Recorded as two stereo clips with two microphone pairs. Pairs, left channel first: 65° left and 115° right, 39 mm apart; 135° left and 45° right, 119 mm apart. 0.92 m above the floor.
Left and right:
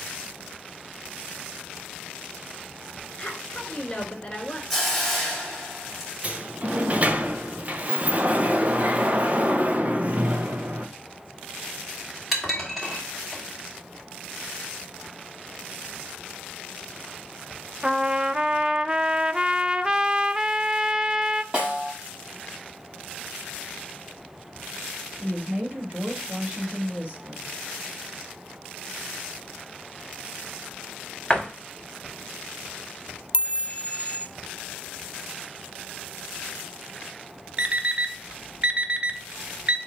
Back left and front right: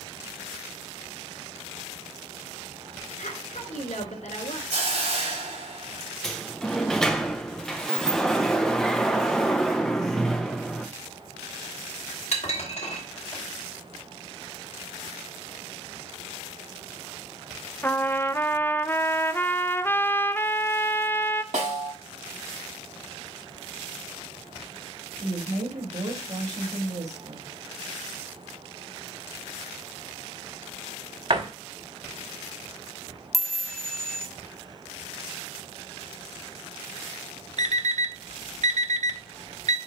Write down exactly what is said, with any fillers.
Ilaw ka talaga. You made a George Washington whistle.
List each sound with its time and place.
3.2 s a woman speaking: 130° left, 2.5 m
4.7 s a hiss: 30° right, 3.5 m
6.2 s a sliding door: 150° right, 0.9 m
12.3 s dishes clattering: 155° left, 3 m
17.8 s a trumpet: straight behind, 0.5 m
21.5 s a snare drum: 50° right, 4 m
25.2 s a woman speaking: 50° right, 3 m
31.3 s a door slam: 5° right, 1.7 m
33.3 s a chime: 55° left, 0.7 m
37.6 s an alarm clock: 55° right, 0.7 m